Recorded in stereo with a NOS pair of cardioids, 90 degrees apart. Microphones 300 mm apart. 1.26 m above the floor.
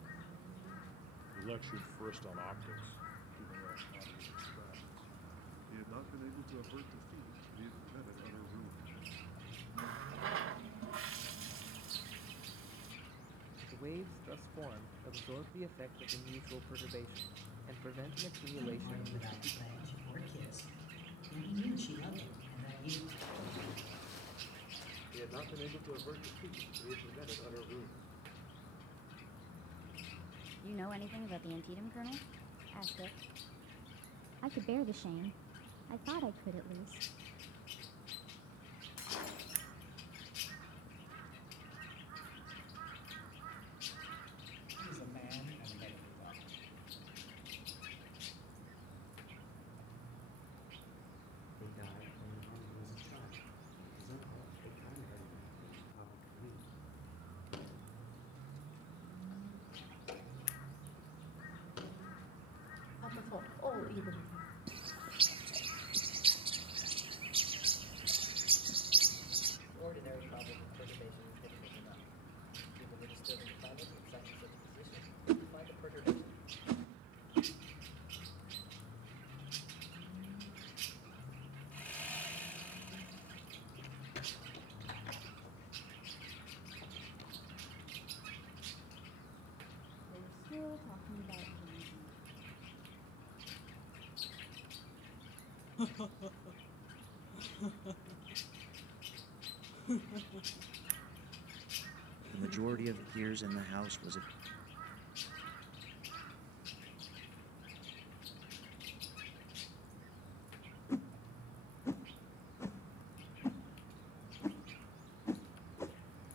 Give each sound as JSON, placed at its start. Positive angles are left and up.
{"t": 1.4, "sound": "a man speaking", "azimuth_deg": -25, "distance_m": 0.7}
{"t": 5.7, "sound": "a man speaking", "azimuth_deg": -50, "distance_m": 2.5}
{"t": 9.8, "sound": "a running tap", "azimuth_deg": -45, "distance_m": 0.8}
{"t": 13.7, "sound": "a man speaking", "azimuth_deg": -10, "distance_m": 0.9}
{"t": 18.5, "sound": "a man speaking", "azimuth_deg": 35, "distance_m": 9.0}
{"t": 23.1, "sound": "a splash", "azimuth_deg": 60, "distance_m": 6.5}
{"t": 25.1, "sound": "a man speaking", "azimuth_deg": 15, "distance_m": 4.0}
{"t": 30.6, "sound": "a woman speaking", "azimuth_deg": 5, "distance_m": 0.9}
{"t": 34.4, "sound": "a woman speaking", "azimuth_deg": -55, "distance_m": 0.6}
{"t": 39.0, "sound": "breaking glass", "azimuth_deg": 60, "distance_m": 5.5}
{"t": 44.8, "sound": "a man speaking", "azimuth_deg": 30, "distance_m": 8.5}
{"t": 51.6, "sound": "a man speaking", "azimuth_deg": 35, "distance_m": 3.5}
{"t": 57.5, "sound": "a rattle", "azimuth_deg": 50, "distance_m": 5.5}
{"t": 63.0, "sound": "a woman speaking", "azimuth_deg": 30, "distance_m": 5.0}
{"t": 64.7, "sound": "a bird", "azimuth_deg": -20, "distance_m": 0.7}
{"t": 69.7, "sound": "a man speaking", "azimuth_deg": 30, "distance_m": 6.0}
{"t": 75.3, "sound": "a whoosh", "azimuth_deg": -65, "distance_m": 0.9}
{"t": 81.7, "sound": "sawing", "azimuth_deg": 5, "distance_m": 4.0}
{"t": 83.8, "sound": "footsteps", "azimuth_deg": 35, "distance_m": 9.5}
{"t": 90.1, "sound": "a woman speaking", "azimuth_deg": 10, "distance_m": 2.5}
{"t": 95.8, "sound": "laughter", "azimuth_deg": 20, "distance_m": 1.3}
{"t": 102.3, "sound": "a man speaking", "azimuth_deg": -35, "distance_m": 1.0}
{"t": 110.9, "sound": "a whoosh", "azimuth_deg": 10, "distance_m": 0.6}